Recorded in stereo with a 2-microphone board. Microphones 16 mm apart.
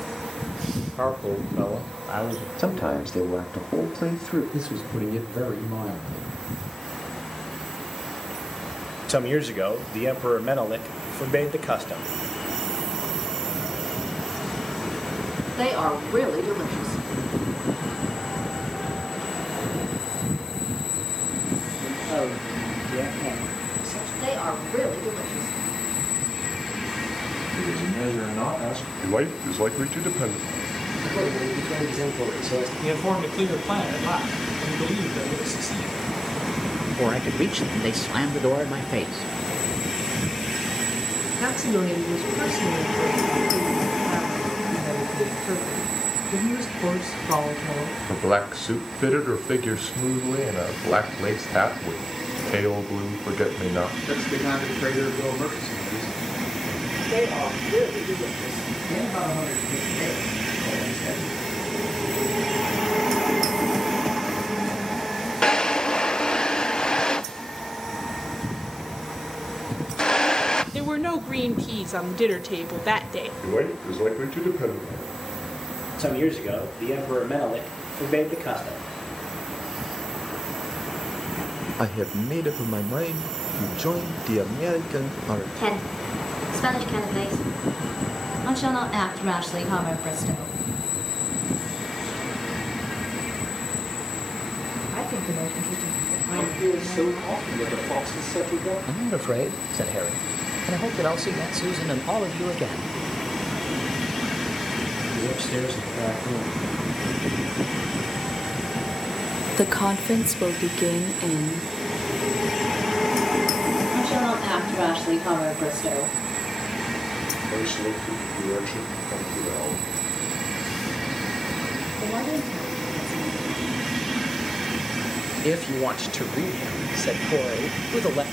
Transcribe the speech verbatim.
Powerful fella. I was. Sometimes they will act the whole play through. This was putting it very mildly. Some years ago, the Emperor Menelik forbade the custom. They are really delicious. Oh, yeah. They are really delicious. It is a measure not asked. Your life is likely to depend upon it. He had formed a clear plan at last, and believed that it would succeed. Before I could reach them, they slammed the door in my face. Maximilian was personally afraid but he was coarse, volatile. Her black suit fitted her figure smoothly, and a black lace hat with pale blue forget-me-not. That's behind the crater of Bill Murchison. They are really delicious. And about one hundred fifty days. There were no green peas on the dinner table that day. Your weight is likely to depend upon it. Some years ago, the Emperor Menelik forbade the custom. I have made up my mind to join the American army. ten. Spanish candidates. I shall not act rashly, Homer Bristow. I think the most interesting people. I feel so often that the foxes settle down. I'm not afraid, said Harry. And I hope that I'll see Aunt Susan and all of you again. He's upstairs in the back room. The conference will begin in... I shall not act rashly, Homer Bristow. Very slowly, direction, come to the hall. Why don't you? If you want to read him, said Corey, with a left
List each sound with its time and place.
1.0 s a man speaking: 40° right (ahead or behind), 1.1 m; by 2.5 s 60° right (ahead or behind), 1.8 m
2.6 s a man speaking: 50° left (ahead or behind), 1.9 m
4.5 s a man speaking: 75° right (ahead or behind), 4.5 m
9.1 s a man speaking: centre (ahead or behind), 1.2 m
15.6 s a woman speaking: 45° right (ahead or behind), 3 m
21.8 s a man speaking: 75° right (ahead or behind), 9 m
24.2 s a woman speaking: 35° right (ahead or behind), 5 m
27.6 s a man speaking: 60° left (ahead or behind), 5.5 m
29.0 s a man speaking: 50° right (ahead or behind), 1.7 m
31.0 s a man speaking: 80° right, 7.5 m
32.8 s a man speaking: centre (ahead or behind), 4 m
37.0 s a man speaking: 20° right (ahead or behind), 0.9 m
41.4 s a woman speaking: 70° right (ahead or behind), 3.5 m
48.1 s a man speaking: 20° right (ahead or behind), 1.7 m
54.1 s a man speaking: 65° left (ahead or behind), 7 m
57.1 s a woman speaking: 65° right (ahead or behind), 6.5 m
58.9 s a man speaking: 80° left, 6.5 m
65.4 s a drawer: 50° left (ahead or behind), 0.5 m
70.7 s a woman speaking: 10° right (ahead or behind), 1.0 m
73.4 s a man speaking: 75° left (ahead or behind), 5 m
76.0 s a man speaking: 45° left (ahead or behind), 7.5 m
81.8 s a man speaking: 25° right (ahead or behind), 1.2 m
85.6 s a woman speaking: 50° left (ahead or behind), 4.5 m
88.5 s a woman speaking: 5° left (ahead or behind), 3.5 m
94.9 s a woman speaking: 50° left (ahead or behind), 6 m
96.3 s a man speaking: 35° left (ahead or behind), 9 m
98.9 s a man speaking: 35° right (ahead or behind), 1.3 m
105.2 s a man speaking: 40° left (ahead or behind), 3.5 m
109.6 s a woman speaking: 30° left (ahead or behind), 0.9 m
113.9 s a woman speaking: 65° right (ahead or behind), 8 m
117.5 s a man speaking: 75° left (ahead or behind), 6 m
122.0 s a woman speaking: 25° right (ahead or behind), 4.5 m
125.4 s a woman speaking: 30° left (ahead or behind), 1.1 m